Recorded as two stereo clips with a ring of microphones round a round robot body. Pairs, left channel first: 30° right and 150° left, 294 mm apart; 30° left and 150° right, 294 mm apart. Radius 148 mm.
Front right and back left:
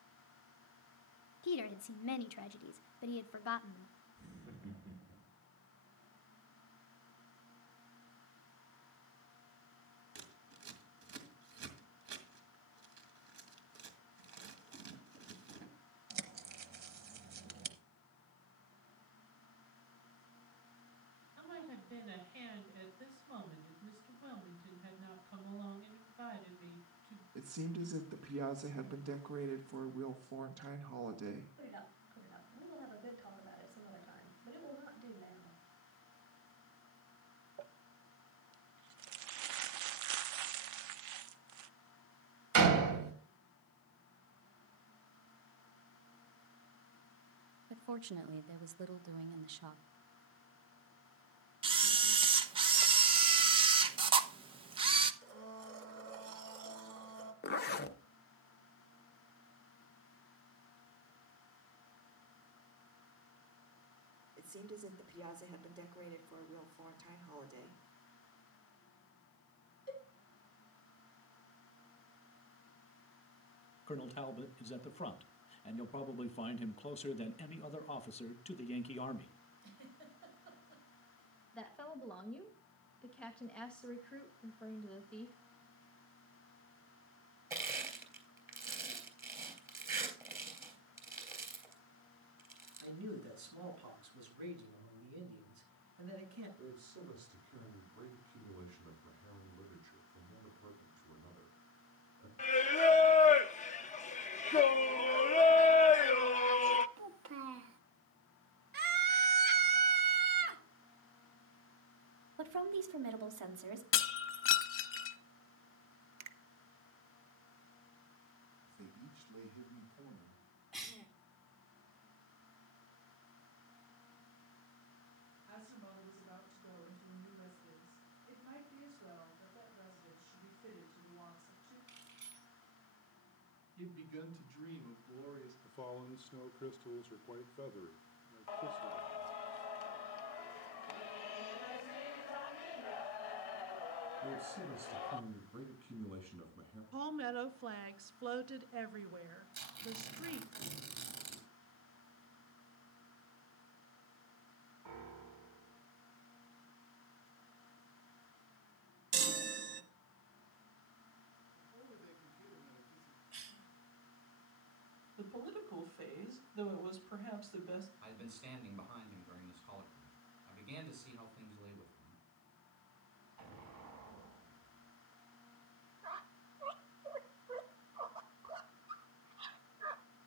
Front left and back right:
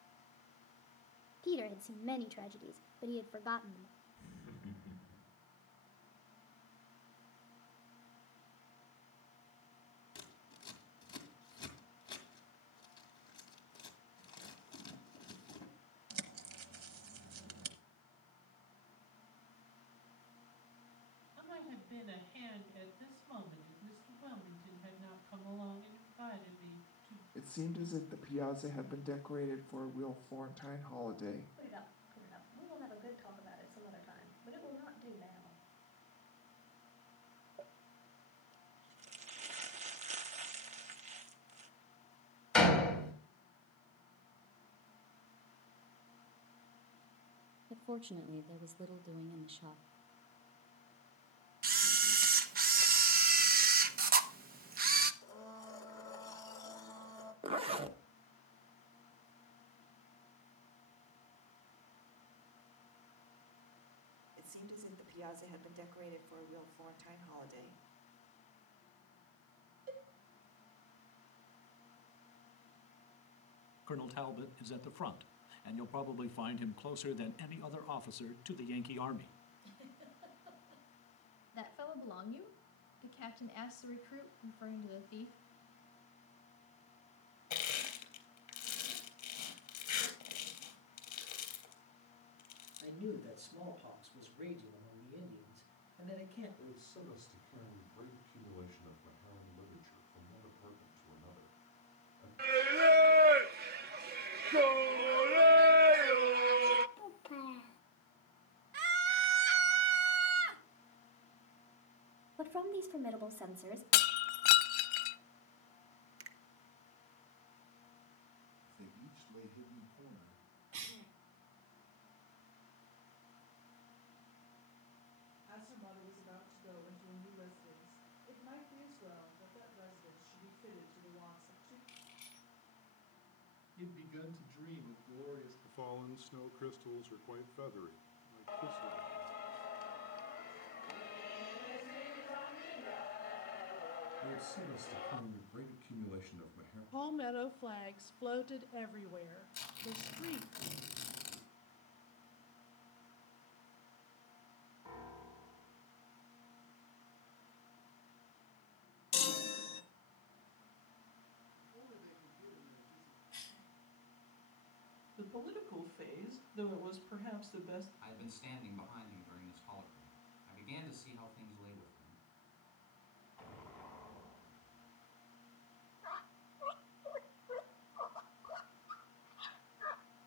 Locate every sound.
1.4 s a woman speaking: 45° right, 0.6 m
4.2 s laughter: 75° left, 1.3 m
10.2 s scissors: 105° left, 2 m
16.1 s a bird: 165° right, 1.0 m
21.4 s a woman speaking: 155° right, 6 m
27.4 s a woman speaking: 115° left, 1.3 m
31.6 s a woman speaking: 115° left, 5 m
37.6 s crumpling: 145° left, 0.5 m
42.5 s a door slam: 120° left, 3 m
47.7 s a woman speaking: 140° left, 0.8 m
51.6 s a camera shutter: 155° right, 0.8 m
55.2 s a blender: 110° left, 2.5 m
57.4 s a zipper: 80° right, 0.8 m
64.4 s a woman speaking: 135° right, 3.5 m
69.9 s a cowbell: 90° right, 2.5 m
73.9 s a man speaking: 35° left, 1.1 m
79.6 s a giggle: 140° left, 4.5 m
81.5 s a woman speaking: 55° left, 1.3 m
87.5 s crushing: 70° left, 3.5 m
92.8 s a man speaking: 140° left, 8 m
96.6 s a man speaking: 105° left, 9 m
102.4 s singing: 95° right, 0.6 m
107.0 s a child speaking: 105° left, 1.2 m
108.7 s a scream: 150° right, 1.8 m
112.4 s a woman speaking: 125° left, 2.5 m
113.9 s breaking glass: 20° left, 0.8 m
116.2 s a finger snap: 170° left, 1.0 m
118.7 s a man speaking: 175° left, 5.5 m
120.7 s a cough: 120° right, 3 m
125.5 s a woman speaking: 130° left, 5 m
131.9 s keys jangling: 95° left, 6 m
133.8 s a man speaking: 150° left, 6.5 m
135.6 s a man speaking: 40° left, 0.7 m
138.5 s singing: 30° right, 0.7 m
144.2 s a man speaking: 80° left, 7 m
146.9 s a woman speaking: 105° left, 1.1 m
149.5 s tearing paper: 90° left, 3 m
154.8 s a piano: 135° left, 3 m
159.1 s a chime: 100° left, 1.3 m
161.5 s a man speaking: 130° left, 8.5 m
163.3 s a cough: 105° left, 5.5 m
165.2 s a woman speaking: 150° left, 6 m
168.0 s a man speaking: 90° left, 10 m
173.4 s an explosion: 115° left, 5.5 m
176.0 s a squeak: 90° left, 0.7 m